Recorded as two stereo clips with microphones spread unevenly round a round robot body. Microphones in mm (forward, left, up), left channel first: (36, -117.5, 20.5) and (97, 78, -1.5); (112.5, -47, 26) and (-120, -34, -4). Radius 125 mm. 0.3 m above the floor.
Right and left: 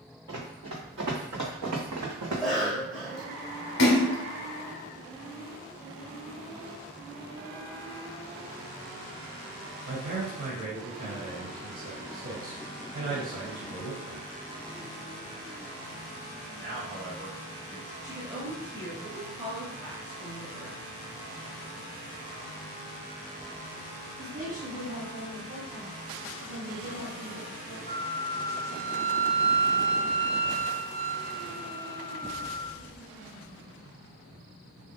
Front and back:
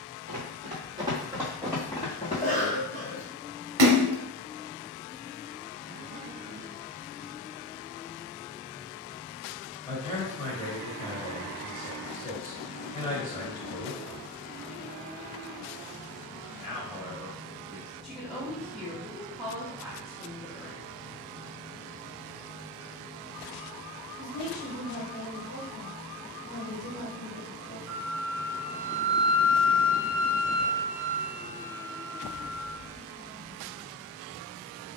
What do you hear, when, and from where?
0.3 s running footsteps: 115° left, 1.5 m; by 2.5 s 60° left, 1.2 m
2.3 s a cough: 5° right, 1.1 m
3.8 s a splash: 155° right, 0.7 m
9.9 s a man speaking: 75° left, 1.3 m
16.6 s a man speaking: 85° left, 1.8 m
18.0 s a woman speaking: 100° left, 0.9 m
24.2 s a woman speaking: 35° left, 1.9 m
27.9 s a flute: 40° left, 1.9 m